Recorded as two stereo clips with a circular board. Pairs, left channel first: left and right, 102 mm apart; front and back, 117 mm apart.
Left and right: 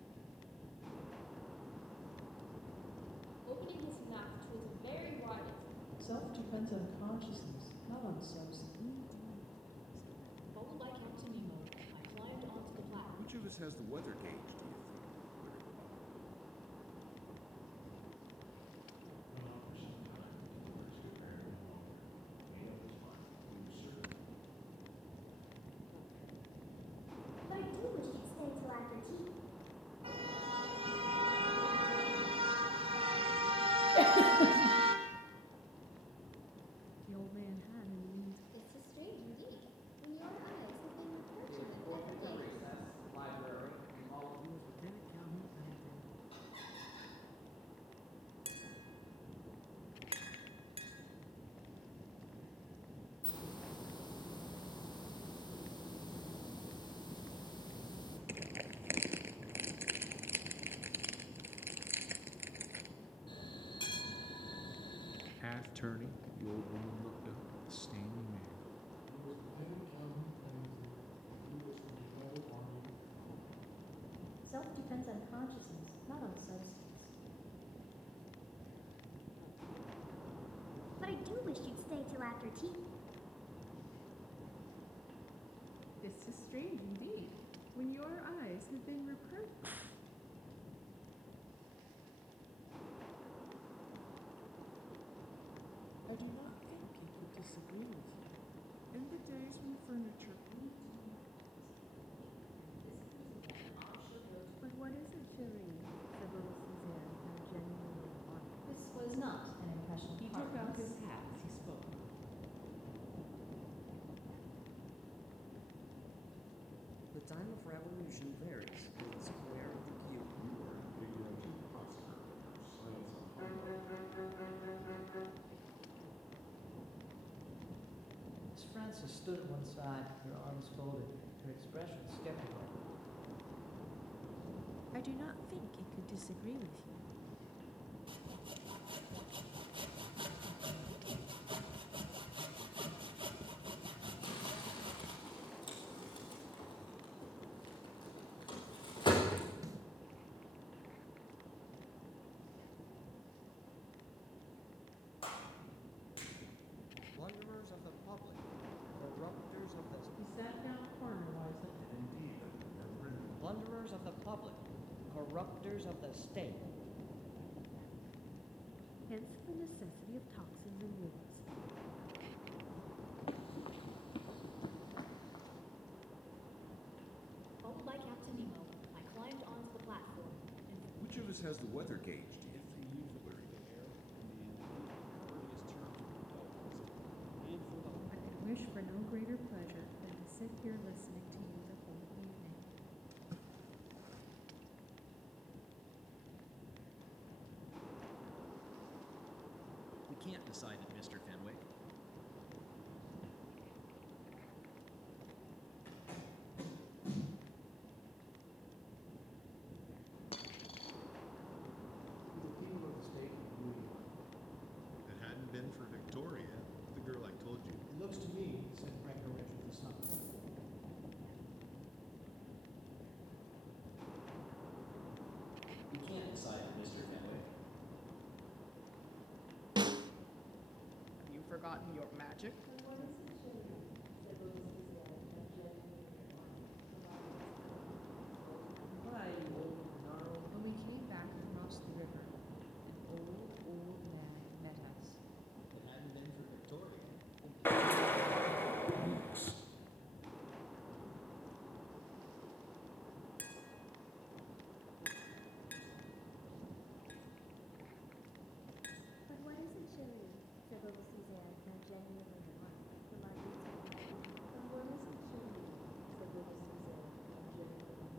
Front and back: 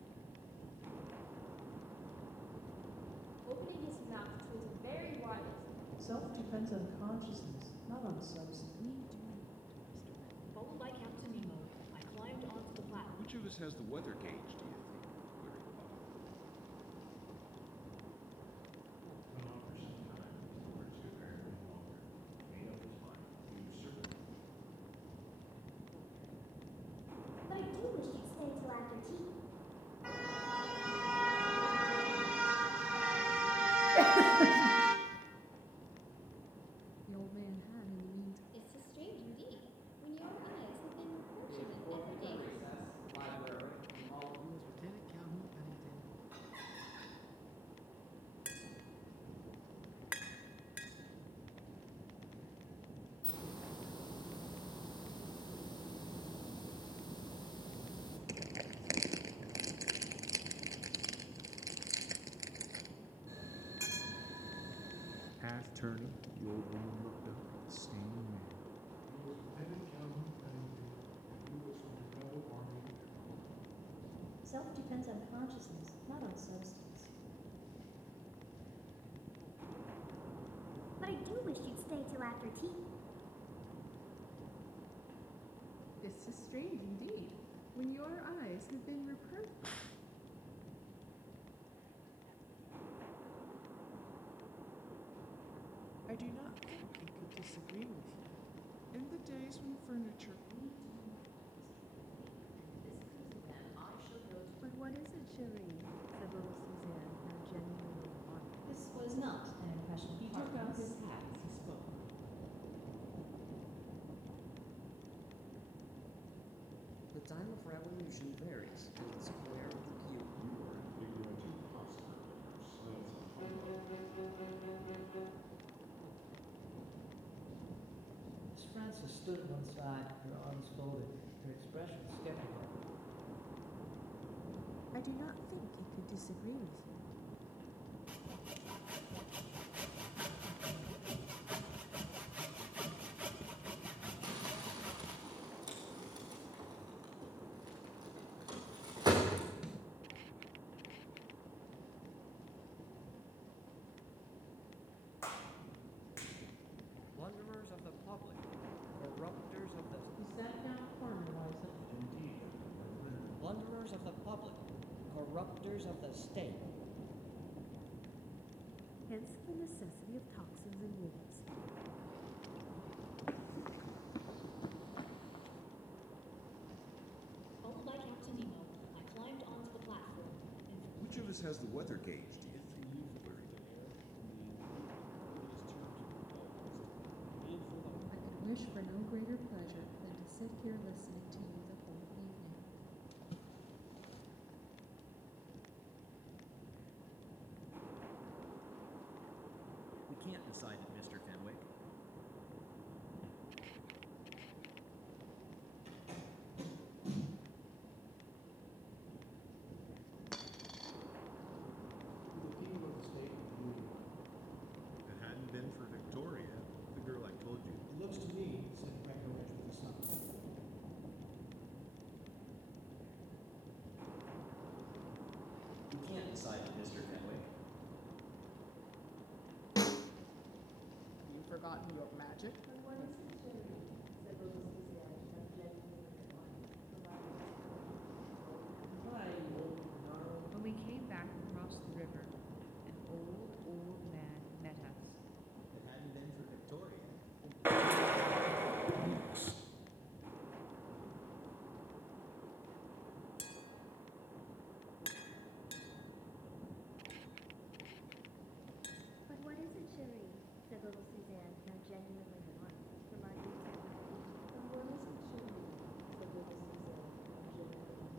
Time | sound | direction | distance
3.5 | a woman speaking | 115° left | 4 m
6.0 | a woman speaking | 120° left | 4.5 m
8.7 | a woman speaking | 80° left | 1.1 m
10.6 | a woman speaking | 75° right | 2.5 m
13.2 | a man speaking | 65° right | 1.1 m
19.3 | a man speaking | 115° left | 9 m
24.0 | snoring | 25° right | 0.5 m
27.5 | a woman speaking | 55° left | 7 m
30.0 | a car horn | 100° right | 2 m
34.0 | a giggle | 110° left | 3 m
37.1 | a woman speaking | 40° left | 1.4 m
38.5 | a woman speaking | 40° left | 4 m
41.5 | a woman speaking | 45° left | 5.5 m
44.4 | a man speaking | 95° left | 1.1 m
46.3 | laughter | 105° left | 9 m
48.5 | tapping | 100° right | 2.5 m
53.2 | a hiss | 50° left | 2 m
58.3 | crushing | 140° right | 0.8 m
63.3 | a bell | 120° left | 1.3 m
65.4 | a man speaking | 165° left | 1.2 m
69.0 | a man speaking | 100° left | 8.5 m
74.5 | a woman speaking | 160° left | 5 m
81.0 | a woman speaking | 145° right | 1.7 m
86.0 | a woman speaking | 45° left | 1.4 m
89.6 | a crack | 60° right | 0.7 m
96.1 | a woman speaking | 95° left | 1.8 m
98.9 | a woman speaking | 95° right | 1.6 m
100.5 | a woman speaking | 85° left | 8 m
104.6 | a woman speaking | 85° left | 1.1 m
108.7 | a woman speaking | 165° left | 5 m
110.2 | a woman speaking | 170° left | 2 m
117.1 | a man speaking | 45° left | 2 m
120.3 | a man speaking | 155° left | 7 m
123.4 | a violin | 25° left | 2.0 m
128.5 | a man speaking | 175° right | 4.5 m
134.9 | a woman speaking | 10° right | 1.1 m
138.1 | sawing | 105° right | 2.0 m
144.2 | crumpling | 125° left | 4 m
149.6 | a snare drum | 100° right | 1.1 m
155.2 | a clap | 70° left | 5 m
157.2 | a man speaking | 65° left | 1.4 m
160.2 | a woman speaking | 45° left | 2 m
161.8 | a man speaking | 25° left | 5 m
163.4 | a man speaking | 170° right | 2 m
169.1 | a woman speaking | 30° left | 1.1 m
173.3 | running footsteps | 75° left | 1.3 m
177.6 | a woman speaking | 20° right | 3.5 m
181.0 | a man speaking | 45° left | 1.7 m
182.5 | a man speaking | 5° right | 2.5 m
188.1 | a woman speaking | 145° right | 2 m
193.1 | a splash | 30° right | 1.9 m
200.1 | a man speaking | 170° right | 1.2 m
205.8 | tape being pulled | 155° left | 10 m
210.3 | a dropped coin | 85° left | 1.2 m
212.4 | a man speaking | 45° left | 6 m
215.1 | a man speaking | straight behind | 1.6 m
217.9 | a man speaking | 170° right | 5 m
220.0 | a dropped coin | 140° right | 4 m
225.9 | a man speaking | 115° left | 6 m
229.8 | a snare drum | 55° right | 0.5 m
231.2 | a woman speaking | 5° left | 1.4 m
232.7 | a woman speaking | 115° left | 8 m
238.9 | a woman speaking | 165° left | 8 m
240.5 | a woman speaking | 110° right | 2.0 m
245.7 | a man speaking | 120° left | 2.5 m
247.7 | a drill | 130° left | 1.6 m
253.4 | tapping | 20° left | 1.7 m
259.3 | a woman speaking | 105° left | 1.8 m
264.5 | a woman speaking | 150° right | 5.5 m